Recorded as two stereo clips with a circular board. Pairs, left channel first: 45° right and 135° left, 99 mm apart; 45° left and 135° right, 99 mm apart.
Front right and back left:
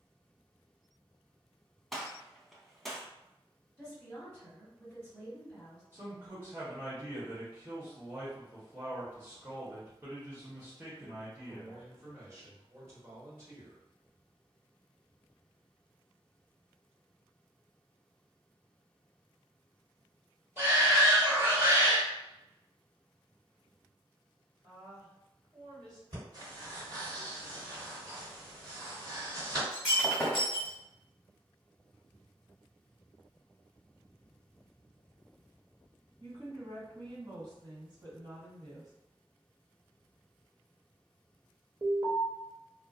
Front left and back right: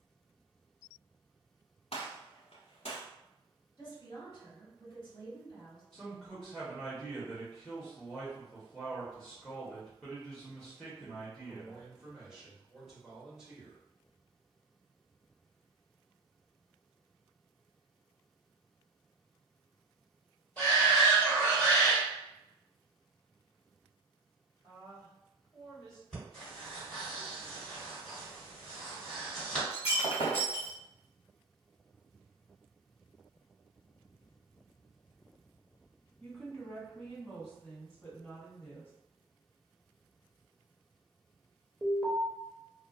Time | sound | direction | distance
1.9 | a gunshot | 45° left | 0.6 m
3.8 | a woman speaking | 50° left | 2.0 m
5.9 | a man speaking | 130° left | 0.9 m
11.5 | a man speaking | 145° left | 1.4 m
20.6 | a shout | 105° left | 1.7 m
24.6 | a woman speaking | 115° left | 1.8 m
26.1 | breathing | 120° left | 1.9 m
29.7 | breaking glass | 40° left | 1.6 m
36.2 | a woman speaking | 110° left | 1.7 m
41.8 | an alarm | 140° left | 0.6 m